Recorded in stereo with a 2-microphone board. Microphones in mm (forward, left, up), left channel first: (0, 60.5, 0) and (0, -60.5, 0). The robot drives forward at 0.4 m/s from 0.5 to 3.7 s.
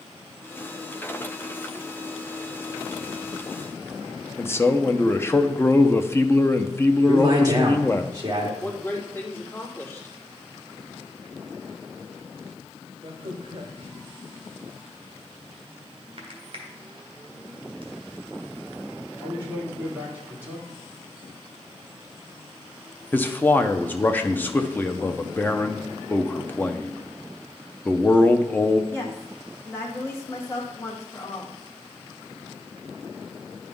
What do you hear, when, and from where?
4.4 s a man speaking: 20° left (ahead or behind), 0.7 m
7.1 s a man speaking: 35° right (ahead or behind), 2.5 m
8.6 s a woman speaking: 20° left (ahead or behind), 3 m
13.0 s a crack: 50° right (ahead or behind), 1.9 m
19.2 s a man speaking: 20° right (ahead or behind), 3.5 m
23.1 s a man speaking: 15° left (ahead or behind), 0.6 m
28.9 s a woman speaking: 20° left (ahead or behind), 1.5 m